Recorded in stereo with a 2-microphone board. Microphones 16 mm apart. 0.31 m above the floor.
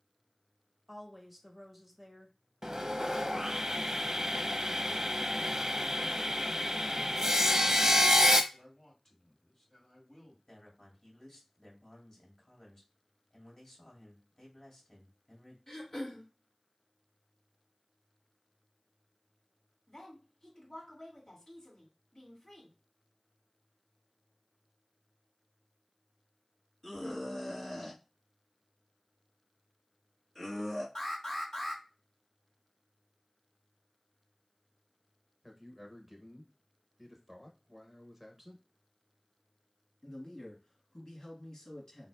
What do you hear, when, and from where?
0.9 s a woman speaking: 5° right (ahead or behind), 0.9 m
2.6 s sawing: 40° right (ahead or behind), 0.6 m
8.5 s a man speaking: 40° left (ahead or behind), 2.0 m
10.5 s a man speaking: 40° left (ahead or behind), 1.9 m
15.7 s throat clearing: 35° left (ahead or behind), 1.6 m
19.9 s a woman speaking: 50° left (ahead or behind), 2.5 m
26.8 s a scream: 15° left (ahead or behind), 2.5 m
30.9 s an alarm: 40° left (ahead or behind), 3 m
35.4 s a man speaking: 15° right (ahead or behind), 0.9 m
40.0 s a man speaking: 55° left (ahead or behind), 2 m